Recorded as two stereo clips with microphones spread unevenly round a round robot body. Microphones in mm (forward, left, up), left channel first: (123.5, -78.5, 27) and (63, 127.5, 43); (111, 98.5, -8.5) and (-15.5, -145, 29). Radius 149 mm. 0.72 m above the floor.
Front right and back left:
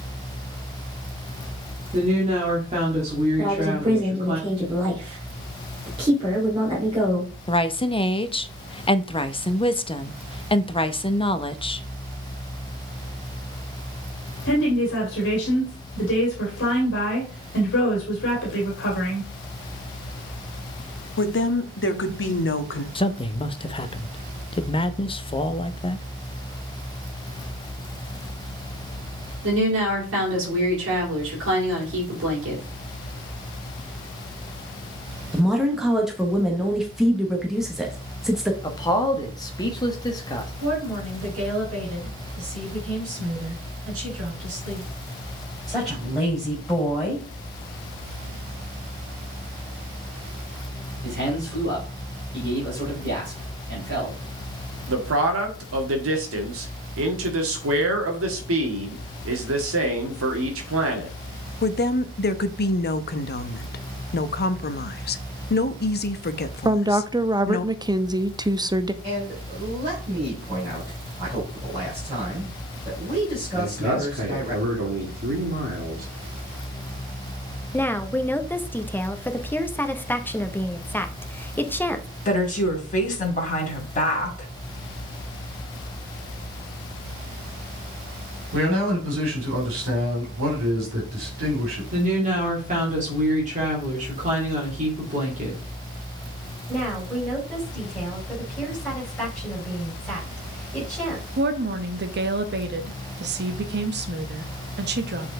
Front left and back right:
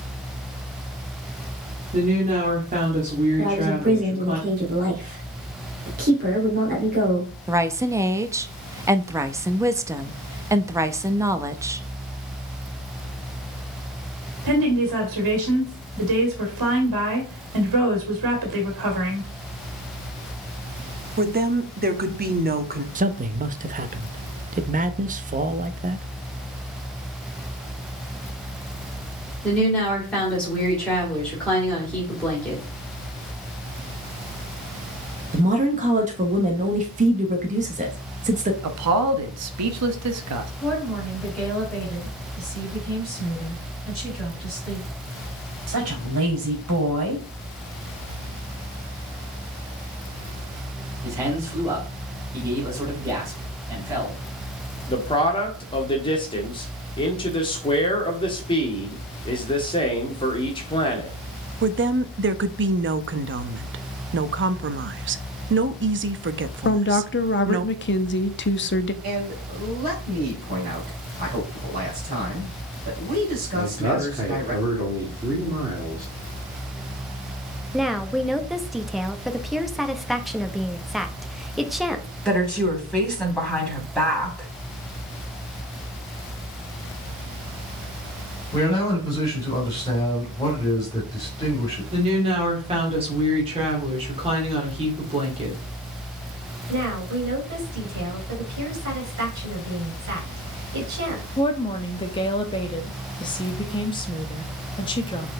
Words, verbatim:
The noon hour found us weary travelers. I was imprisoned in a cage of life. The keeper would not let me go. Thrice in age, and thrice in wisdom, and thrice in knowledge. Pending these observations, the days were flying by, and Rose was rapidly recovering. For them, there could be no con- Something must have happened. Did madness fall like that? The noon hour found us weary travelers reclining on a heap of blanket. The modern college for women only feebly reproduces it, since the appalled in speechless disgust. One morning the gale abated, the sea became smoother, and she dropped to sleep. Such a lazy boy. His hands flew up. He gave a sort of gasp and fell. The product of the distance into the square of the speed is the same for each planet. For them, there could be no condonement, no compromise, no easy forgetfulness. From Doctor Robert no. McKenzie to Sir D- And let me point out, I hope for the last time, that we discussed matters direct- covered only three miles. Now, we note this detail for the pure satisfaction of being exact. It chanced better to her face than behind her back. We are now in a position to understand what it is that distinguishes. The noon hour found us weary travelers reclining on a heap of blanket. Now, we note this detail for the pure satisfaction of being exact. It chanced. Toward morning, the gale abated, the sea became smoother, and she dropped.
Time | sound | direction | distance
1.9 | a woman speaking | 175° left | 1.6 m
3.4 | a woman speaking | straight behind | 3 m
7.5 | a woman speaking | 35° right | 0.7 m
14.4 | a woman speaking | 120° right | 2.0 m
21.2 | a woman speaking | 60° right | 1.1 m
22.9 | a man speaking | 75° right | 0.6 m
29.4 | a woman speaking | 145° left | 3 m
35.3 | a woman speaking | 160° right | 1.0 m
38.6 | a man speaking | 140° right | 1.0 m
40.6 | a woman speaking | 150° left | 4.5 m
45.7 | a woman speaking | 165° right | 4.5 m
51.0 | a man speaking | 160° left | 4 m
54.9 | a man speaking | 135° left | 1.4 m
61.6 | a woman speaking | 75° right | 0.6 m
66.7 | a woman speaking | 35° left | 0.8 m
69.0 | a man speaking | straight behind | 3 m
73.5 | a man speaking | 160° left | 1.9 m
77.7 | a woman speaking | 10° right | 0.9 m
82.2 | a woman speaking | 25° right | 2.5 m
88.5 | a man speaking | 140° left | 3 m
91.9 | a woman speaking | 170° left | 2.5 m
96.7 | a woman speaking | 160° right | 4.5 m
101.4 | a woman speaking | 120° left | 0.8 m